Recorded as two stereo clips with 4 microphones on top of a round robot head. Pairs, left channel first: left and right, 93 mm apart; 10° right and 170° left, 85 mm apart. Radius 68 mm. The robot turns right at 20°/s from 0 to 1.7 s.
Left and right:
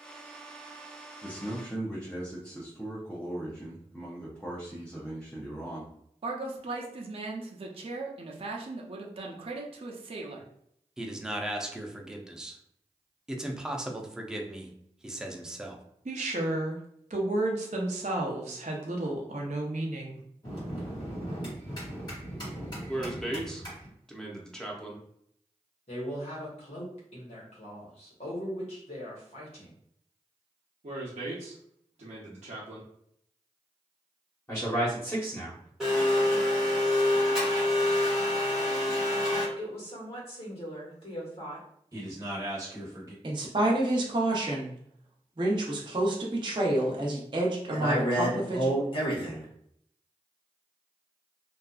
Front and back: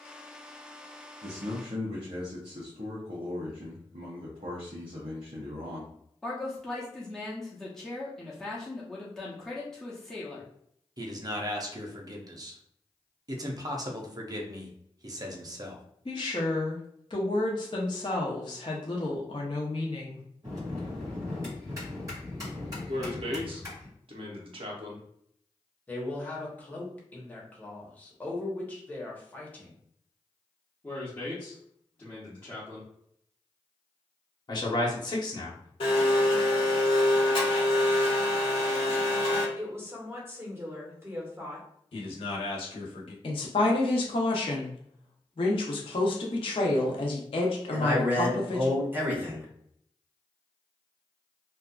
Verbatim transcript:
This notion, which has its historical origin among the Parsis of ancient Iran. Argos spliced his man to the chair in a fashion that would have done credit to a sailor. He does not ask your forgiveness. It's impossible to forgive me, he says himself. Be sure, the words themselves had little or no meaning. Where is Bates? Demanded the chaplain. They will have a cloak in their claws, over which they are fighting. Where is Bates? Demanded the chaplain. I shall rise at six now. It was somewhat singular, Theo thought. He does not ask your forgiveness. In spite of his caution, Wrench was close to betrayal as he edged around Popovich. I read, oh, everything.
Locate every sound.
1.2 s a man speaking: 155° left, 0.6 m; by 6.0 s 165° left, 0.6 m
6.2 s a man speaking: 95° right, 0.6 m
11.0 s a man speaking: 170° right, 0.5 m
16.1 s a woman speaking: 65° right, 0.5 m
20.4 s a bell: 125° left, 1.7 m
22.9 s a man speaking: 175° left, 0.8 m
25.9 s a man speaking: 60° left, 1.0 m
30.8 s a man speaking: 80° right, 0.7 m
34.5 s a man speaking: 25° left, 1.1 m
35.8 s a blender: 5° right, 0.8 m
39.6 s a woman speaking: 105° left, 1.4 m
41.9 s a man speaking: 25° right, 0.8 m
43.2 s a woman speaking: 40° right, 0.6 m
47.7 s a man speaking: 105° left, 1.0 m